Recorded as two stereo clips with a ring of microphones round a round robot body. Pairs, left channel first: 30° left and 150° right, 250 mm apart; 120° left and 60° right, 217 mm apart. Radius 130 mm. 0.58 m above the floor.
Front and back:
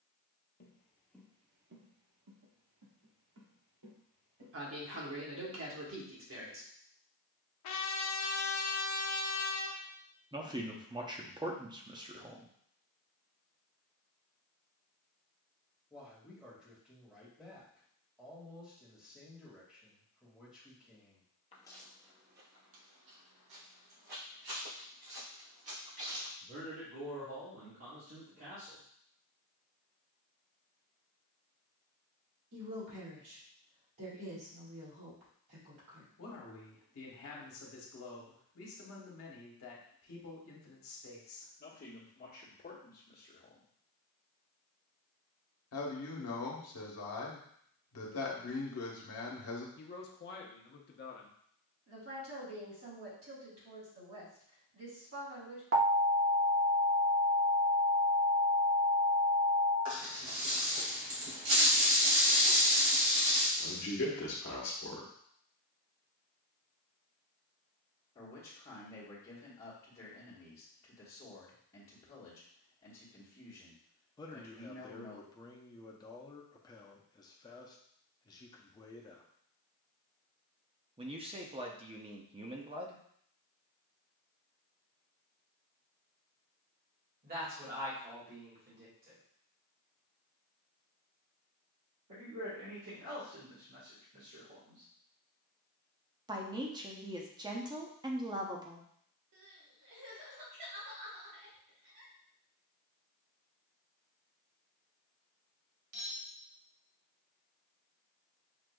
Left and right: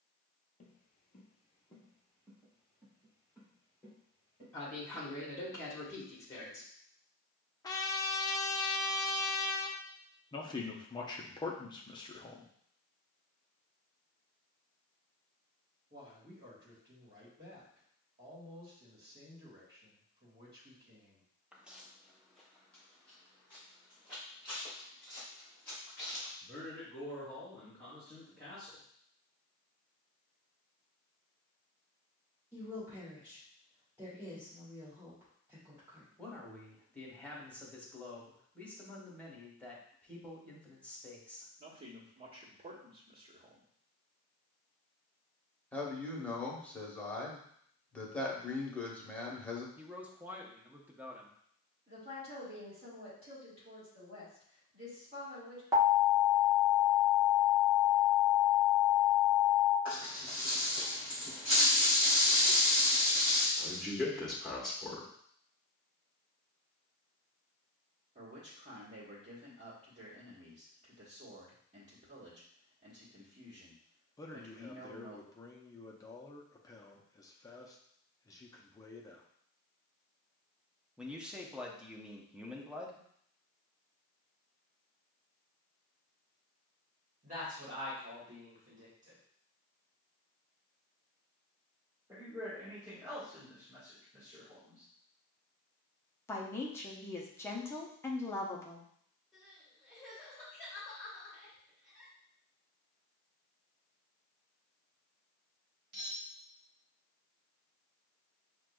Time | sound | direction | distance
0.6 | footsteps | 70° left | 0.9 m
4.5 | a man speaking | 165° right | 1.3 m
7.6 | a trumpet | 45° left | 0.7 m
10.3 | a man speaking | 160° left | 0.6 m
15.9 | a man speaking | 65° right | 1.5 m
21.5 | footsteps | 15° left | 0.6 m
26.4 | a man speaking | 165° right | 2 m
32.5 | a woman speaking | 140° right | 2.5 m
36.2 | a man speaking | 40° left | 1.3 m
41.6 | a man speaking | 20° right | 1.2 m
45.7 | a man speaking | 35° left | 1.1 m
49.8 | a man speaking | 20° left | 0.7 m
51.9 | a woman speaking | 125° right | 2 m
55.7 | an alarm | 135° right | 1.1 m
59.9 | a rattle | 145° right | 2.5 m
63.6 | a man speaking | 35° left | 1.2 m
68.2 | a man speaking | 25° right | 1.4 m
74.2 | a man speaking | 75° left | 0.6 m
81.0 | a man speaking | 140° right | 0.6 m
87.2 | a man speaking | 105° right | 1.6 m
92.1 | a man speaking | 140° right | 2 m
96.3 | a woman speaking | 175° left | 0.6 m
99.3 | crying | 155° right | 1.6 m
105.9 | cutlery clinking | 115° right | 1.5 m